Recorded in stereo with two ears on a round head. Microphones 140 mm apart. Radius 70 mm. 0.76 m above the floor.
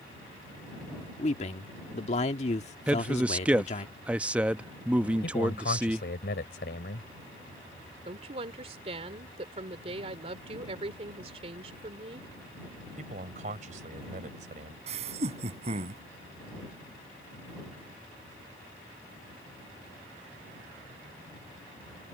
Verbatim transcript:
Weeping, the blind youth Head felt for his the way skiff, to the I said, moving People toward the sea. Admit it, said Amory. Don't you understand that from the day I loved you, everything has changed for me? People unconsciously admit it, said Amory.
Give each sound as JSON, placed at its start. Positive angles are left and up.
{"t": 1.2, "sound": "a man speaking", "side_deg": 45}
{"t": 2.9, "sound": "a man speaking", "side_deg": -10}
{"t": 5.2, "sound": "a man speaking", "side_deg": 75}
{"t": 8.1, "sound": "a woman speaking", "side_deg": -40}
{"t": 13.0, "sound": "a man speaking", "side_deg": -50}
{"t": 14.9, "sound": "laughter", "side_deg": -45}